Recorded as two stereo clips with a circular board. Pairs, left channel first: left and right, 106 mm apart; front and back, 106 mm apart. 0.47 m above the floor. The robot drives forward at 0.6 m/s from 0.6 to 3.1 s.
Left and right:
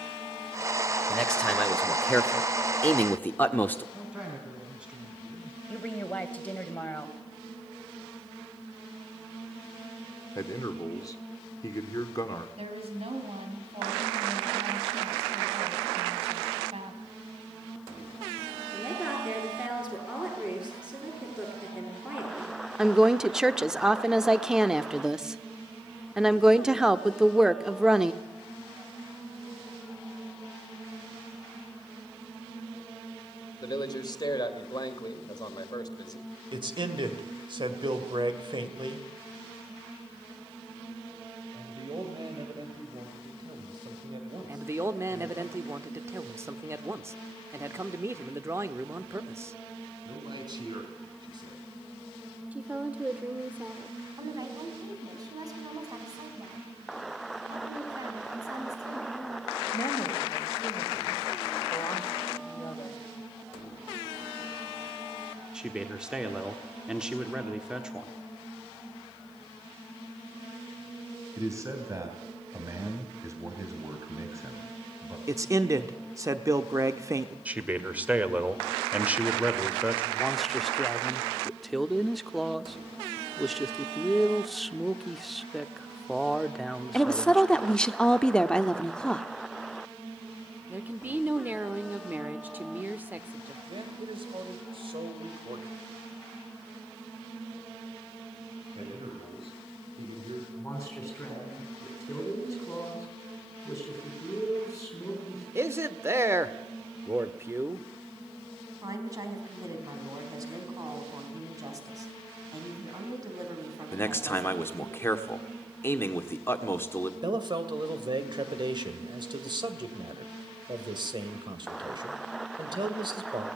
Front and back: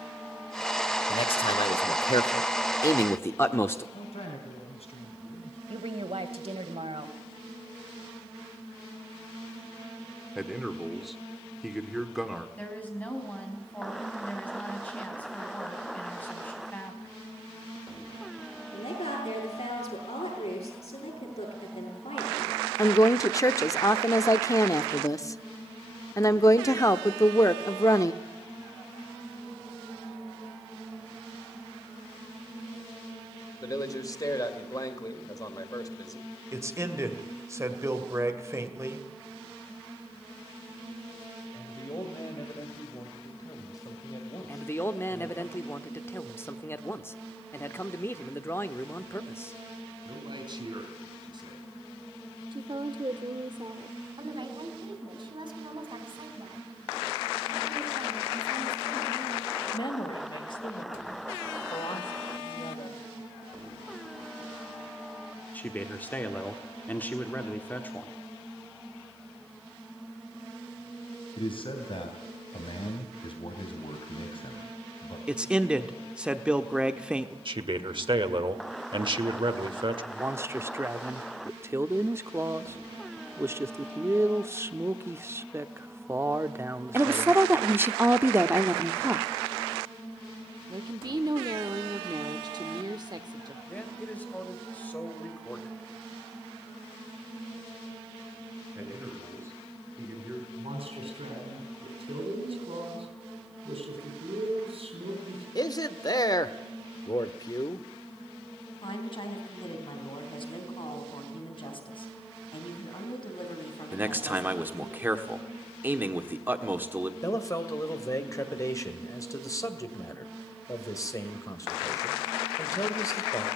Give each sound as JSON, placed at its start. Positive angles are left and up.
{"t": 1.1, "sound": "a man speaking", "azimuth_deg": 10, "distance_m": 1.7}
{"t": 3.9, "sound": "a man speaking", "azimuth_deg": -10, "distance_m": 4.0}
{"t": 5.7, "sound": "a woman speaking", "azimuth_deg": 165, "distance_m": 2.0}
{"t": 10.3, "sound": "a man speaking", "azimuth_deg": 90, "distance_m": 1.2}
{"t": 12.6, "sound": "a woman speaking", "azimuth_deg": -75, "distance_m": 4.0}
{"t": 18.7, "sound": "a woman speaking", "azimuth_deg": -10, "distance_m": 7.5}
{"t": 22.8, "sound": "a woman speaking", "azimuth_deg": -10, "distance_m": 0.8}
{"t": 33.6, "sound": "a man speaking", "azimuth_deg": 50, "distance_m": 1.9}
{"t": 36.5, "sound": "a man speaking", "azimuth_deg": -120, "distance_m": 1.9}
{"t": 41.5, "sound": "a man speaking", "azimuth_deg": -50, "distance_m": 2.0}
{"t": 44.5, "sound": "a man speaking", "azimuth_deg": -45, "distance_m": 0.9}
{"t": 50.0, "sound": "a man speaking", "azimuth_deg": -135, "distance_m": 4.5}
{"t": 52.5, "sound": "a woman speaking", "azimuth_deg": -160, "distance_m": 1.0}
{"t": 54.2, "sound": "a woman speaking", "azimuth_deg": -140, "distance_m": 3.5}
{"t": 59.7, "sound": "a woman speaking", "azimuth_deg": 35, "distance_m": 2.5}
{"t": 65.5, "sound": "a man speaking", "azimuth_deg": -25, "distance_m": 1.4}
{"t": 71.4, "sound": "a man speaking", "azimuth_deg": -30, "distance_m": 2.5}
{"t": 75.3, "sound": "a man speaking", "azimuth_deg": -105, "distance_m": 0.9}
{"t": 77.5, "sound": "a man speaking", "azimuth_deg": -165, "distance_m": 1.6}
{"t": 80.1, "sound": "a man speaking", "azimuth_deg": 180, "distance_m": 0.7}
{"t": 86.9, "sound": "a woman speaking", "azimuth_deg": 160, "distance_m": 0.8}
{"t": 90.7, "sound": "a woman speaking", "azimuth_deg": -155, "distance_m": 1.0}
{"t": 93.7, "sound": "a man speaking", "azimuth_deg": -70, "distance_m": 2.5}
{"t": 98.8, "sound": "a man speaking", "azimuth_deg": -115, "distance_m": 8.5}
{"t": 100.6, "sound": "a man speaking", "azimuth_deg": 170, "distance_m": 4.0}
{"t": 105.5, "sound": "a man speaking", "azimuth_deg": -35, "distance_m": 0.9}
{"t": 108.8, "sound": "a woman speaking", "azimuth_deg": -35, "distance_m": 3.5}
{"t": 113.9, "sound": "a man speaking", "azimuth_deg": 130, "distance_m": 1.3}
{"t": 117.2, "sound": "a man speaking", "azimuth_deg": -55, "distance_m": 2.0}